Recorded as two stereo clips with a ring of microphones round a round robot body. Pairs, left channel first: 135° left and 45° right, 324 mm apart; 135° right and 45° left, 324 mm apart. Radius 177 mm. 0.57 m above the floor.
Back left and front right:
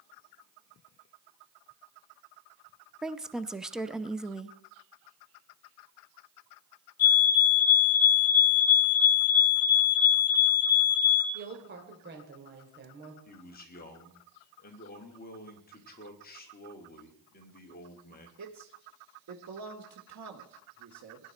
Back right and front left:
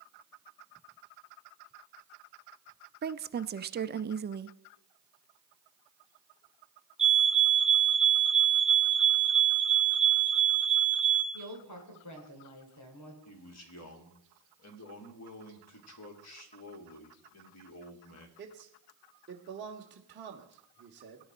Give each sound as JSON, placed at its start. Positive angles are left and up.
{"t": 3.0, "sound": "a woman speaking", "azimuth_deg": 40, "distance_m": 0.7}
{"t": 7.0, "sound": "a fire alarm", "azimuth_deg": 150, "distance_m": 3.0}
{"t": 11.3, "sound": "a woman speaking", "azimuth_deg": -105, "distance_m": 2.5}
{"t": 13.2, "sound": "a man speaking", "azimuth_deg": -165, "distance_m": 2.0}
{"t": 18.4, "sound": "a man speaking", "azimuth_deg": -10, "distance_m": 1.6}